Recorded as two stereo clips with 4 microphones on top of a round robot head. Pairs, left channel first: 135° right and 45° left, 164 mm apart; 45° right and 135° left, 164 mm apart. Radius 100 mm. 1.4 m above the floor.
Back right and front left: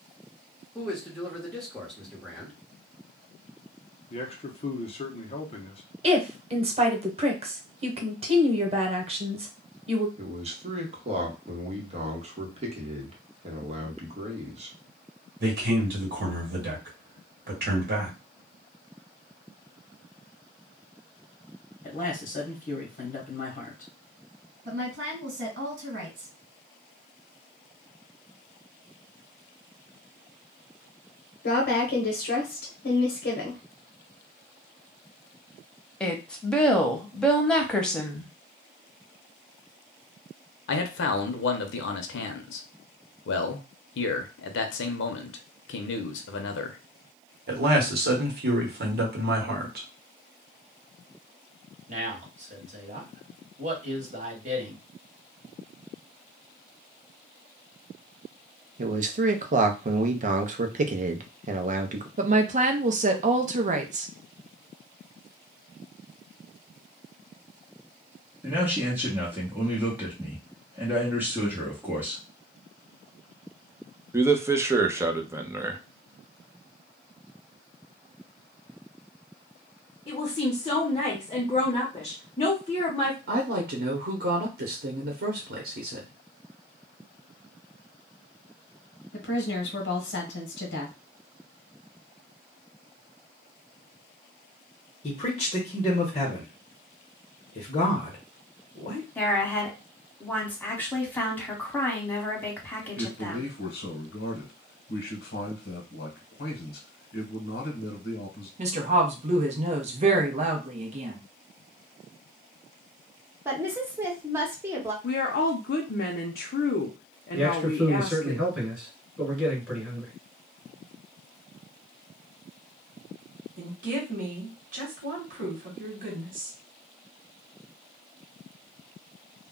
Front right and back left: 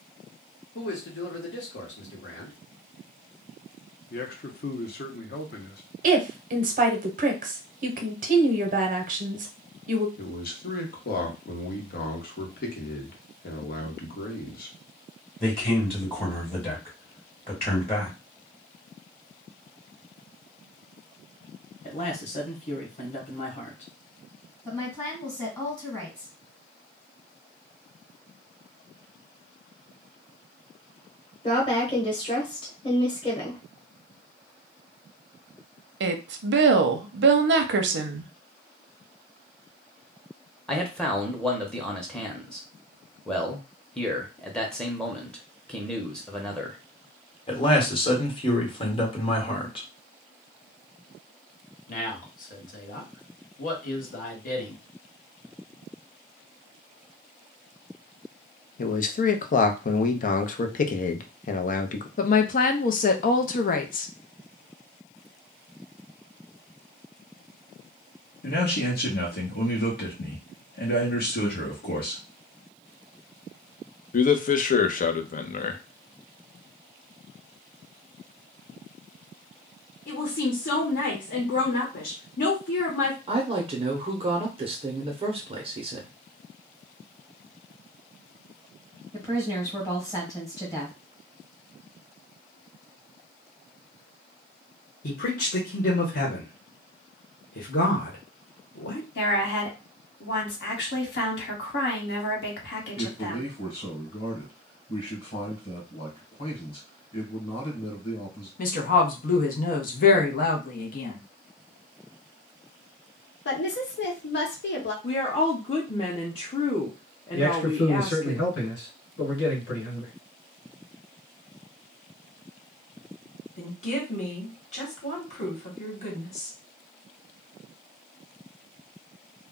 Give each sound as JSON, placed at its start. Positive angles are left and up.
{"t": 0.8, "sound": "a man speaking", "azimuth_deg": -50, "distance_m": 1.0}
{"t": 4.1, "sound": "a man speaking", "azimuth_deg": -80, "distance_m": 0.6}
{"t": 6.0, "sound": "a woman speaking", "azimuth_deg": 100, "distance_m": 0.9}
{"t": 10.2, "sound": "a man speaking", "azimuth_deg": -10, "distance_m": 0.9}
{"t": 15.4, "sound": "a man speaking", "azimuth_deg": 15, "distance_m": 1.3}
{"t": 21.8, "sound": "a man speaking", "azimuth_deg": -95, "distance_m": 0.9}
{"t": 24.6, "sound": "a woman speaking", "azimuth_deg": 25, "distance_m": 1.4}
{"t": 31.4, "sound": "a woman speaking", "azimuth_deg": -110, "distance_m": 0.9}
{"t": 36.0, "sound": "a woman speaking", "azimuth_deg": 140, "distance_m": 0.6}
{"t": 40.7, "sound": "a man speaking", "azimuth_deg": -130, "distance_m": 0.6}
{"t": 47.5, "sound": "a man speaking", "azimuth_deg": 15, "distance_m": 1.1}
{"t": 51.9, "sound": "a man speaking", "azimuth_deg": -5, "distance_m": 1.2}
{"t": 58.8, "sound": "a man speaking", "azimuth_deg": 0, "distance_m": 0.5}
{"t": 62.2, "sound": "a woman speaking", "azimuth_deg": -5, "distance_m": 0.6}
{"t": 68.4, "sound": "a man speaking", "azimuth_deg": -35, "distance_m": 0.9}
{"t": 74.1, "sound": "a man speaking", "azimuth_deg": -25, "distance_m": 0.6}
{"t": 80.1, "sound": "a woman speaking", "azimuth_deg": -70, "distance_m": 0.8}
{"t": 83.3, "sound": "a woman speaking", "azimuth_deg": 80, "distance_m": 0.7}
{"t": 89.1, "sound": "a woman speaking", "azimuth_deg": -115, "distance_m": 1.0}
{"t": 95.0, "sound": "a man speaking", "azimuth_deg": -80, "distance_m": 0.9}
{"t": 99.2, "sound": "a woman speaking", "azimuth_deg": -55, "distance_m": 1.3}
{"t": 103.0, "sound": "a man speaking", "azimuth_deg": -105, "distance_m": 1.0}
{"t": 108.6, "sound": "a woman speaking", "azimuth_deg": -5, "distance_m": 0.6}
{"t": 113.5, "sound": "a woman speaking", "azimuth_deg": -35, "distance_m": 1.1}
{"t": 115.0, "sound": "a woman speaking", "azimuth_deg": -110, "distance_m": 0.5}
{"t": 117.3, "sound": "a man speaking", "azimuth_deg": -50, "distance_m": 1.4}
{"t": 123.6, "sound": "a woman speaking", "azimuth_deg": 5, "distance_m": 1.2}